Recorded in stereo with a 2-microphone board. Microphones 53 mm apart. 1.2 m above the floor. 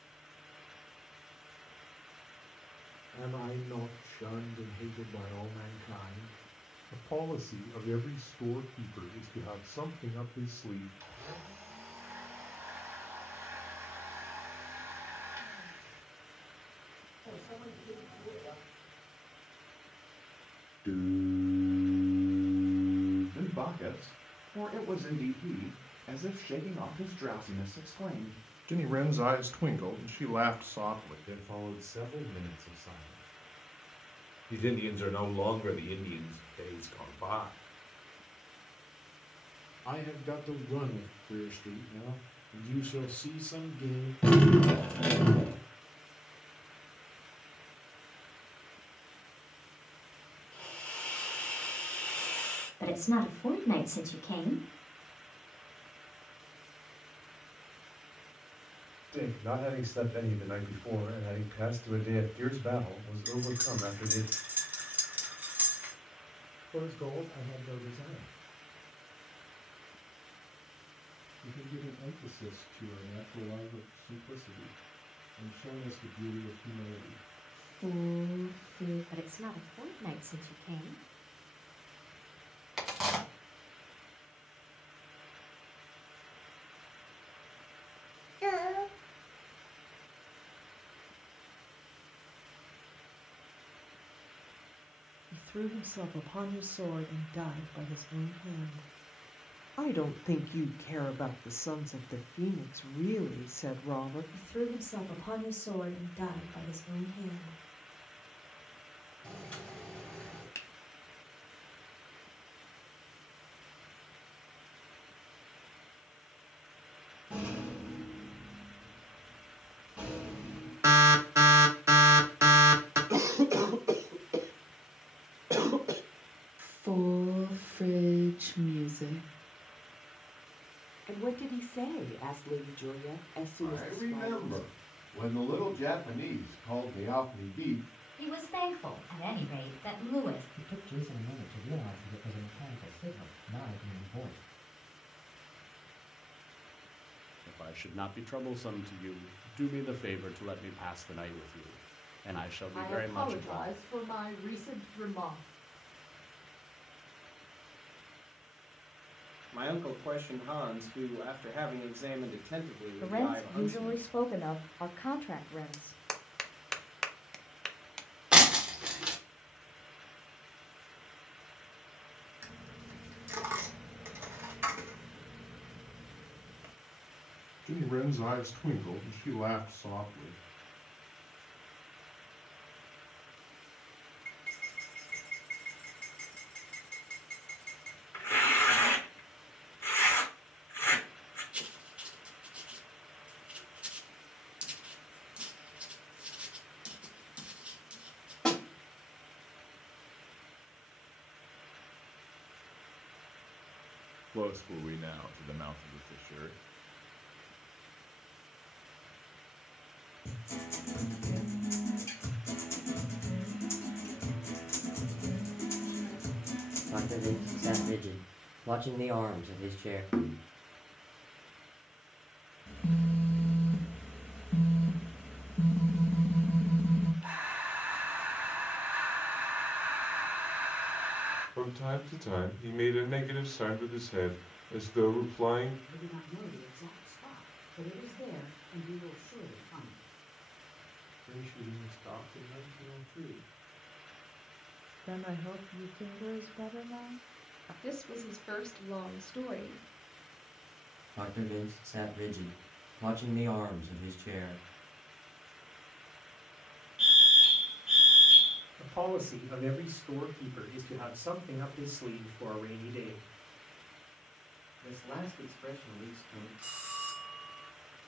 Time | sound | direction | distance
3.1 | a man speaking | 80° left | 1.5 m
6.9 | a man speaking | 55° left (ahead or behind) | 0.5 m
11.0 | a blender | 65° right (ahead or behind) | 1.1 m
17.2 | a microwave | 65° left (ahead or behind) | 3 m
20.8 | singing | 35° left (ahead or behind) | 1.9 m
23.3 | a man speaking | 30° right (ahead or behind) | 1.0 m
28.7 | a man speaking | 45° right (ahead or behind) | 0.8 m
31.3 | a man speaking | 80° right | 1.2 m
34.5 | a man speaking | 50° left (ahead or behind) | 1.1 m
39.9 | a man speaking | 30° left (ahead or behind) | 1.3 m
44.2 | dripping | 25° left (ahead or behind) | 3 m
50.5 | a hiss | 25° left (ahead or behind) | 1.1 m
52.8 | a woman speaking | 75° left (ahead or behind) | 1.2 m
59.1 | a man speaking | 45° right (ahead or behind) | 2.0 m
63.2 | cutlery clinking | 35° right (ahead or behind) | 0.8 m
66.7 | a man speaking | 20° left (ahead or behind) | 1.0 m
71.4 | a man speaking | 70° left (ahead or behind) | 2.5 m
77.5 | a woman speaking | 35° left (ahead or behind) | 0.9 m
79.1 | a woman speaking | 45° right (ahead or behind) | 0.8 m
82.8 | a crack | 5° right (ahead or behind) | 1.8 m
88.4 | a child speaking | 20° left (ahead or behind) | 0.8 m
95.3 | a woman speaking | 35° right (ahead or behind) | 0.6 m
99.8 | a woman speaking | 60° left (ahead or behind) | 0.5 m
104.3 | a woman speaking | 50° left (ahead or behind) | 1.8 m
109.2 | boiling | 25° left (ahead or behind) | 3 m
110.5 | a finger snap | 65° left (ahead or behind) | 0.7 m
117.3 | a rattle | 25° right (ahead or behind) | 1.6 m
120.8 | an alarm | 70° right (ahead or behind) | 1.1 m
123.1 | a cough | 80° right | 0.8 m
126.6 | a woman speaking | 40° right (ahead or behind) | 1.0 m
131.1 | a woman speaking | 40° left (ahead or behind) | 0.8 m
133.6 | a man speaking | 55° left (ahead or behind) | 2.5 m
138.2 | a woman speaking | 45° left (ahead or behind) | 2 m
140.6 | a man speaking | 25° left (ahead or behind) | 3 m
147.5 | a man speaking | centre (ahead or behind) | 0.6 m
152.7 | a woman speaking | 55° left (ahead or behind) | 1.4 m
159.5 | a man speaking | 50° right (ahead or behind) | 1.0 m
163.0 | a woman speaking | 35° left (ahead or behind) | 0.7 m
165.7 | a clap | 10° left (ahead or behind) | 0.6 m
168.3 | breaking glass | 20° right (ahead or behind) | 0.9 m
172.4 | a dropped coin | 50° right (ahead or behind) | 1.0 m
177.7 | a man speaking | 70° left (ahead or behind) | 2.5 m
184.2 | cutlery clinking | 20° left (ahead or behind) | 2.5 m
188.1 | tearing paper | 55° left (ahead or behind) | 2.5 m
191.5 | writing | 25° right (ahead or behind) | 0.6 m
198.4 | a snare drum | 15° left (ahead or behind) | 2.5 m
204.3 | a man speaking | 55° right (ahead or behind) | 0.5 m
210.2 | a guitar | 65° left (ahead or behind) | 1.4 m
216.9 | a man speaking | 40° right (ahead or behind) | 0.6 m
220.1 | knocking | 20° left (ahead or behind) | 0.9 m
222.7 | a phone buzzing | 40° left (ahead or behind) | 0.8 m
227.2 | breathing | 30° right (ahead or behind) | 0.8 m
231.6 | a man speaking | 5° left (ahead or behind) | 1.2 m
235.9 | a woman speaking | 40° left (ahead or behind) | 1.2 m
241.3 | a man speaking | 15° right (ahead or behind) | 1.5 m
245.1 | a woman speaking | 35° right (ahead or behind) | 0.6 m
247.8 | a woman speaking | 15° left (ahead or behind) | 1.0 m
251.2 | a man speaking | 70° right (ahead or behind) | 1.6 m
257.0 | a fire alarm | 10° right (ahead or behind) | 2.5 m
258.8 | a man speaking | 40° right (ahead or behind) | 1.5 m
264.8 | a man speaking | 25° left (ahead or behind) | 2.5 m
266.6 | a bell | 25° right (ahead or behind) | 1.2 m